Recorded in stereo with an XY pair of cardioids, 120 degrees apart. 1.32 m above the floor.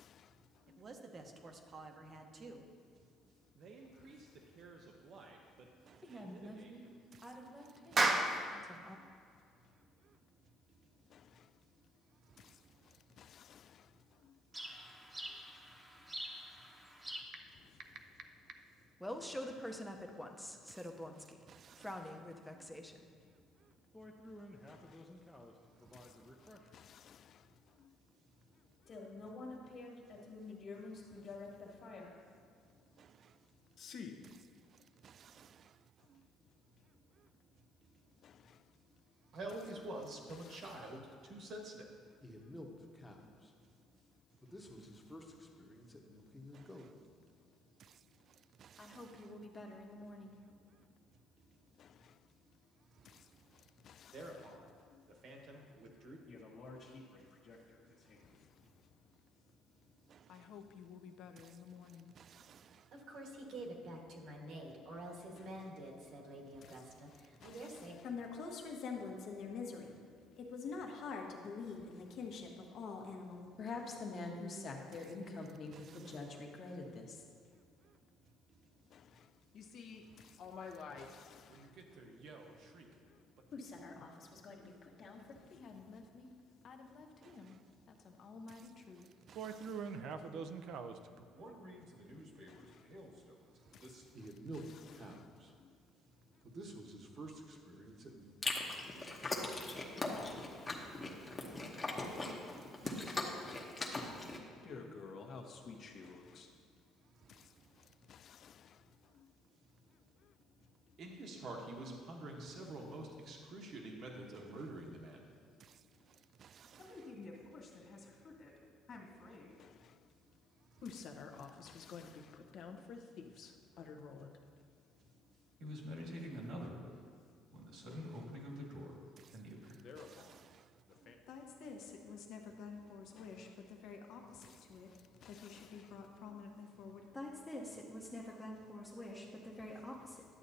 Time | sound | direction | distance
0.7 | a man speaking | 40° right | 0.8 m
3.5 | a man speaking | 55° right | 0.7 m
5.9 | a woman speaking | 10° right | 1.2 m
8.0 | a clap | 35° right | 0.7 m
14.5 | a bird | 15° right | 0.9 m
17.3 | typing on a keyboard | 55° right | 0.5 m
19.0 | a woman speaking | straight ahead | 0.7 m
23.9 | a man speaking | 5° left | 0.6 m
28.9 | a woman speaking | 45° left | 1.8 m
33.8 | a man speaking | 55° left | 0.9 m
39.3 | a man speaking | 55° right | 1.4 m
42.2 | a man speaking | 10° left | 1.0 m
48.8 | a woman speaking | 15° left | 1.0 m
54.1 | a man speaking | 55° right | 1.3 m
56.3 | a man speaking | 45° left | 1.3 m
60.3 | a woman speaking | 65° left | 0.6 m
62.9 | a woman speaking | 65° right | 1.5 m
68.0 | a woman speaking | 60° left | 1.2 m
73.6 | a woman speaking | 40° left | 1.3 m
79.5 | a woman speaking | 60° left | 1.0 m
81.5 | a man speaking | 65° right | 1.1 m
83.5 | a woman speaking | 50° left | 1.4 m
85.4 | a woman speaking | 45° left | 0.9 m
89.3 | a man speaking | 70° right | 0.5 m
91.3 | a man speaking | 65° right | 1.6 m
94.1 | a man speaking | 45° right | 1.1 m
98.4 | chewing | 20° left | 1.0 m
104.6 | a man speaking | 50° left | 1.1 m
111.0 | a man speaking | 55° right | 1.1 m
116.8 | a woman speaking | 40° left | 2.0 m
120.8 | a woman speaking | 60° left | 0.8 m
125.6 | a man speaking | 70° right | 1.8 m
129.8 | a man speaking | 50° left | 0.8 m
131.3 | a woman speaking | 70° left | 1.1 m
137.1 | a woman speaking | 10° left | 0.8 m